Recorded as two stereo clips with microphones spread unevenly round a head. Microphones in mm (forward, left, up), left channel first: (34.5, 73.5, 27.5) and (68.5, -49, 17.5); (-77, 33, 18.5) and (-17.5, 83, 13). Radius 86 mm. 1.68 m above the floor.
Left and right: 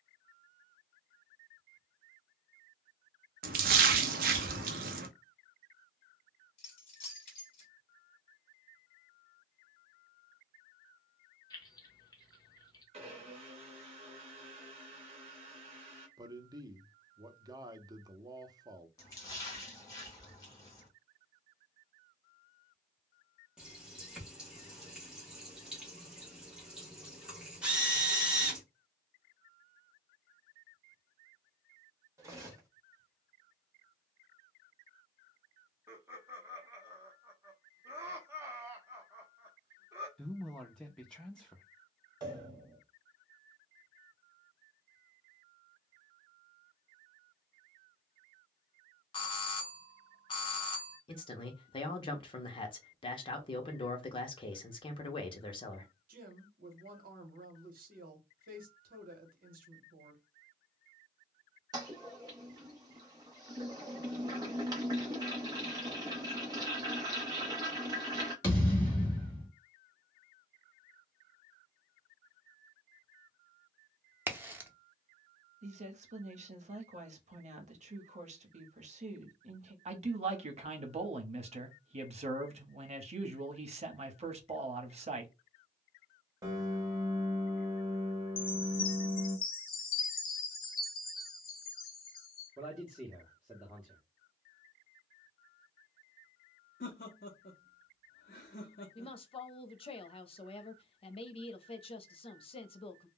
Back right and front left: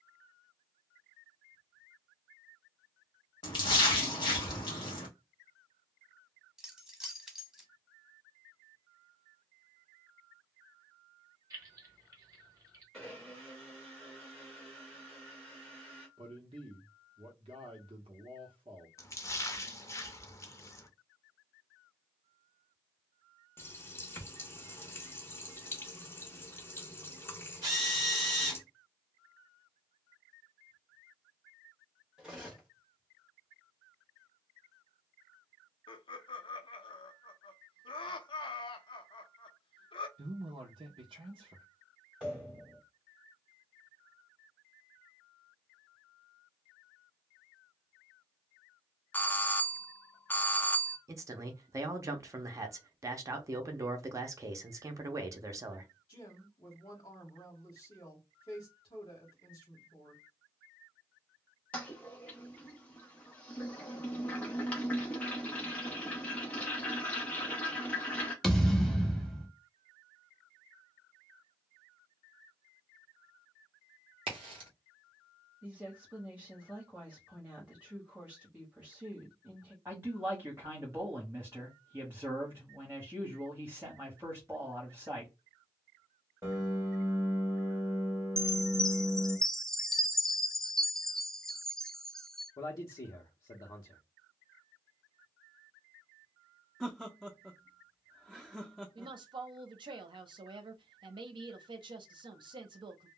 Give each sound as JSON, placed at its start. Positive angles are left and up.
{"t": 3.4, "sound": "a splash", "azimuth_deg": -95, "distance_m": 0.5}
{"t": 6.6, "sound": "keys jangling", "azimuth_deg": 120, "distance_m": 1.1}
{"t": 11.5, "sound": "keys jangling", "azimuth_deg": 65, "distance_m": 0.8}
{"t": 12.9, "sound": "a blender", "azimuth_deg": -60, "distance_m": 1.2}
{"t": 16.2, "sound": "a man speaking", "azimuth_deg": -15, "distance_m": 0.7}
{"t": 19.0, "sound": "a splash", "azimuth_deg": 175, "distance_m": 0.7}
{"t": 23.6, "sound": "a running tap", "azimuth_deg": -165, "distance_m": 0.8}
{"t": 27.6, "sound": "a drill", "azimuth_deg": 10, "distance_m": 1.0}
{"t": 32.2, "sound": "cutlery clinking", "azimuth_deg": -40, "distance_m": 0.8}
{"t": 35.9, "sound": "laughter", "azimuth_deg": -150, "distance_m": 0.6}
{"t": 40.2, "sound": "a man speaking", "azimuth_deg": 25, "distance_m": 0.5}
{"t": 42.2, "sound": "a pop", "azimuth_deg": -40, "distance_m": 1.6}
{"t": 49.1, "sound": "a doorbell", "azimuth_deg": 155, "distance_m": 0.6}
{"t": 51.1, "sound": "a man speaking", "azimuth_deg": 80, "distance_m": 0.6}
{"t": 56.1, "sound": "a woman speaking", "azimuth_deg": -80, "distance_m": 1.1}
{"t": 61.7, "sound": "a toilet flushing", "azimuth_deg": -100, "distance_m": 0.6}
{"t": 68.4, "sound": "a thud", "azimuth_deg": 145, "distance_m": 1.3}
{"t": 74.3, "sound": "a crack", "azimuth_deg": 0, "distance_m": 0.7}
{"t": 75.6, "sound": "a woman speaking", "azimuth_deg": -45, "distance_m": 0.9}
{"t": 79.8, "sound": "a man speaking", "azimuth_deg": -40, "distance_m": 0.9}
{"t": 86.4, "sound": "a piano", "azimuth_deg": -15, "distance_m": 1.2}
{"t": 88.4, "sound": "a chime", "azimuth_deg": 135, "distance_m": 0.6}
{"t": 92.6, "sound": "a man speaking", "azimuth_deg": -160, "distance_m": 0.6}
{"t": 96.8, "sound": "laughter", "azimuth_deg": 125, "distance_m": 0.5}
{"t": 99.0, "sound": "a woman speaking", "azimuth_deg": 60, "distance_m": 0.7}